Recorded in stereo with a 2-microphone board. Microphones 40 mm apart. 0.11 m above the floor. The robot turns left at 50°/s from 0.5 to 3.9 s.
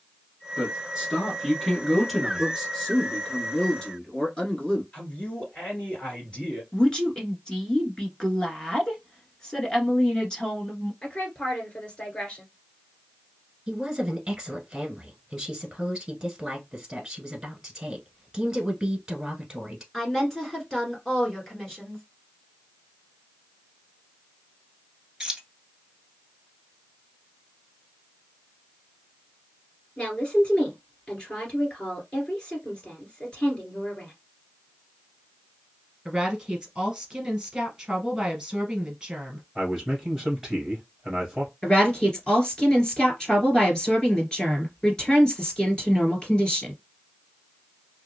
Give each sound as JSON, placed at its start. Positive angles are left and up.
{"t": 0.6, "sound": "a man speaking", "side_deg": -25, "distance_m": 1.1}
{"t": 2.4, "sound": "a man speaking", "side_deg": -5, "distance_m": 1.2}
{"t": 4.9, "sound": "a man speaking", "side_deg": 25, "distance_m": 2.0}
{"t": 6.7, "sound": "a woman speaking", "side_deg": 20, "distance_m": 1.1}
{"t": 11.0, "sound": "a woman speaking", "side_deg": 25, "distance_m": 1.7}
{"t": 13.7, "sound": "a woman speaking", "side_deg": -15, "distance_m": 1.1}
{"t": 19.9, "sound": "a woman speaking", "side_deg": 5, "distance_m": 1.4}
{"t": 25.2, "sound": "keys jangling", "side_deg": -15, "distance_m": 0.9}
{"t": 30.0, "sound": "a woman speaking", "side_deg": 25, "distance_m": 1.7}
{"t": 36.0, "sound": "a woman speaking", "side_deg": -15, "distance_m": 1.7}
{"t": 39.5, "sound": "a man speaking", "side_deg": -5, "distance_m": 1.8}
{"t": 41.6, "sound": "a woman speaking", "side_deg": 20, "distance_m": 2.0}